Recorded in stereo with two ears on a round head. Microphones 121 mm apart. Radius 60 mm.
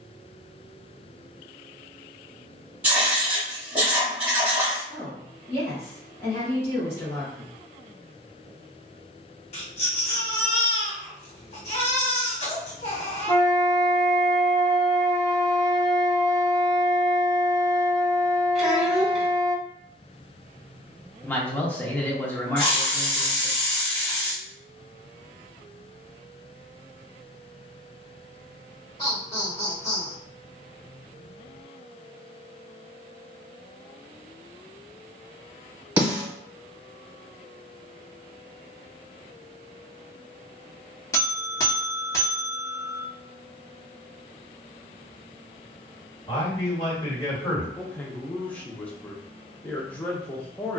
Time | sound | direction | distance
2.8 | writing | 10° right (ahead or behind) | 1.8 m
4.9 | a woman speaking | 20° left (ahead or behind) | 0.9 m
9.5 | a baby crying | 50° left (ahead or behind) | 1.5 m
13.3 | a flute | 25° left (ahead or behind) | 1.3 m
18.6 | a child speaking | 5° right (ahead or behind) | 0.8 m
21.2 | a man speaking | 15° left (ahead or behind) | 0.8 m
22.6 | a hiss | 40° left (ahead or behind) | 1.2 m
29.0 | laughter | 30° left (ahead or behind) | 1.8 m
36.0 | a snare drum | 15° right (ahead or behind) | 1.9 m
41.1 | a buzzer | 25° left (ahead or behind) | 0.8 m
46.3 | a man speaking | 30° left (ahead or behind) | 1.6 m
47.8 | a man speaking | 10° left (ahead or behind) | 0.7 m